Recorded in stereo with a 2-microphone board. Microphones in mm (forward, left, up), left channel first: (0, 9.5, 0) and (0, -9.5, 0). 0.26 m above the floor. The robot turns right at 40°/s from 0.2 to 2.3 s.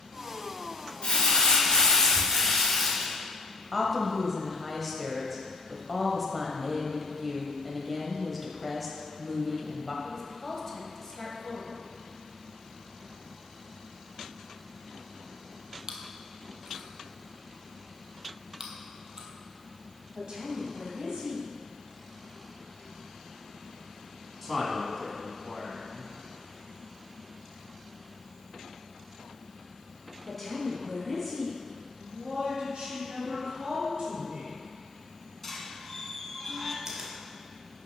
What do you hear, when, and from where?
1.0 s crumpling: 110° left, 2.5 m; by 3.1 s 160° left, 2.5 m
3.7 s a woman speaking: 5° right (ahead or behind), 0.9 m
10.0 s a woman speaking: 25° left (ahead or behind), 1.4 m
15.9 s chewing: 35° right (ahead or behind), 1.1 m
20.1 s a woman speaking: 50° right (ahead or behind), 1.9 m
24.4 s a man speaking: 5° left (ahead or behind), 2 m
30.2 s a woman speaking: 10° left (ahead or behind), 3 m
32.0 s a man speaking: 65° right (ahead or behind), 3 m
35.4 s a squeak: 15° left (ahead or behind), 1.0 m
36.9 s a finger snap: 35° right (ahead or behind), 1.7 m